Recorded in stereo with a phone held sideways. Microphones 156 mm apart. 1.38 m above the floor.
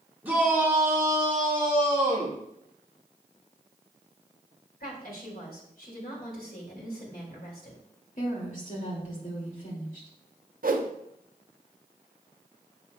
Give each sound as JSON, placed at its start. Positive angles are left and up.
{"t": 0.2, "sound": "a shout", "side_deg": -10, "distance_m": 3.0}
{"t": 4.8, "sound": "a woman speaking", "side_deg": 70, "distance_m": 2.5}
{"t": 8.2, "sound": "a woman speaking", "side_deg": 55, "distance_m": 2.5}
{"t": 10.6, "sound": "a whoosh", "side_deg": -65, "distance_m": 0.6}